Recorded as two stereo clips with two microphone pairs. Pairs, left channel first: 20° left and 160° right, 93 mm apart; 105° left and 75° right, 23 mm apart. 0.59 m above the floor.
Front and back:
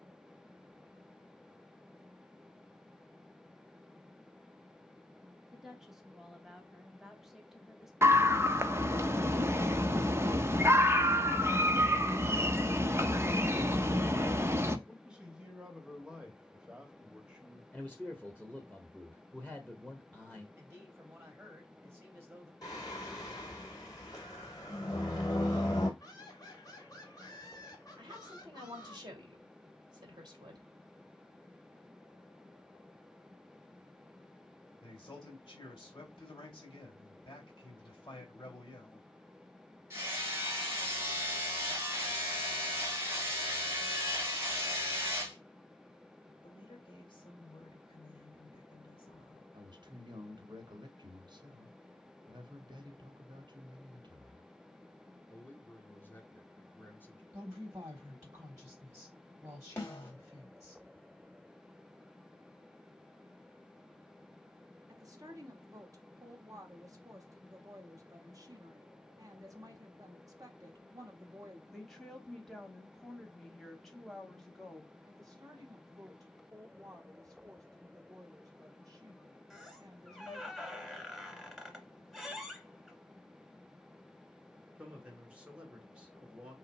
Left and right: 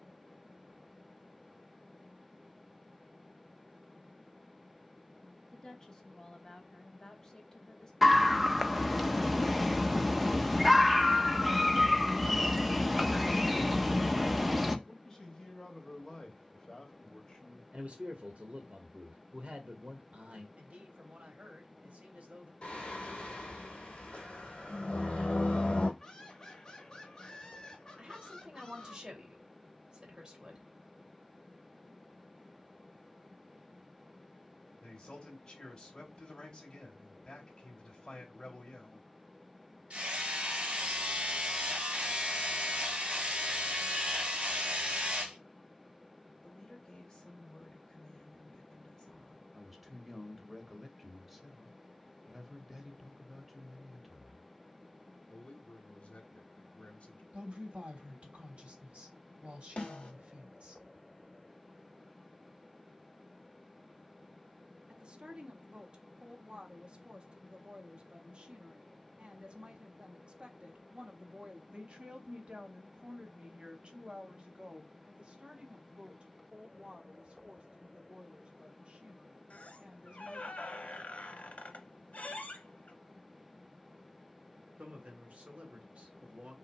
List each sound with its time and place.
5.5 s a woman speaking: 115° left, 1.0 m
8.0 s a scream: 165° right, 0.7 m
14.9 s a man speaking: 125° left, 1.3 m
17.7 s a man speaking: 75° right, 1.0 m
20.6 s a man speaking: 100° right, 1.7 m
22.6 s singing: 65° left, 2.5 m
26.0 s laughter: 50° left, 1.8 m
28.0 s a woman speaking: 130° right, 2.0 m
34.8 s a man speaking: 55° left, 2 m
39.9 s hammering: 100° right, 2.5 m
46.4 s a woman speaking: 50° left, 1.8 m
49.5 s a man speaking: 165° right, 1.1 m
55.3 s a man speaking: 85° left, 1.2 m
57.3 s a woman speaking: 110° right, 3 m
59.8 s a snare drum: 80° left, 2 m
64.9 s a woman speaking: 115° right, 1.0 m
71.7 s a woman speaking: 65° right, 1.2 m
75.1 s a woman speaking: 115° right, 1.7 m
79.5 s a squeak: 105° left, 1.1 m
84.8 s a man speaking: 85° right, 1.8 m